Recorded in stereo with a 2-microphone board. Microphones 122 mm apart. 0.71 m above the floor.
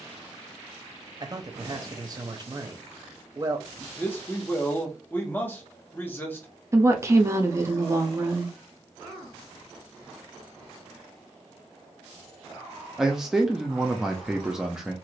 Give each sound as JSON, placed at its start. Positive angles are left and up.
{"t": 1.2, "sound": "a man speaking", "side_deg": -35, "distance_m": 0.7}
{"t": 4.0, "sound": "a man speaking", "side_deg": 15, "distance_m": 1.0}
{"t": 6.7, "sound": "a woman speaking", "side_deg": -25, "distance_m": 0.5}
{"t": 13.0, "sound": "a man speaking", "side_deg": -5, "distance_m": 0.5}